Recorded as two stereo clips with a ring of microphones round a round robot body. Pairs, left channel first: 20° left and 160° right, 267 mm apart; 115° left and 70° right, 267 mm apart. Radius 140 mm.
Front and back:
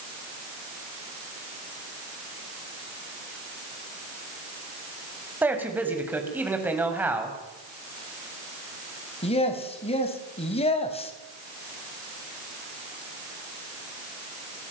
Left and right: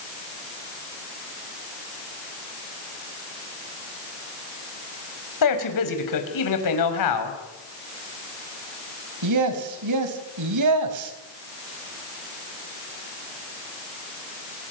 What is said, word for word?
They're too busy to cook, even if they know how. Yes, yes, yes!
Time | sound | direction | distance
5.4 | a man speaking | 120° left | 5 m
9.2 | a man speaking | 50° right | 4 m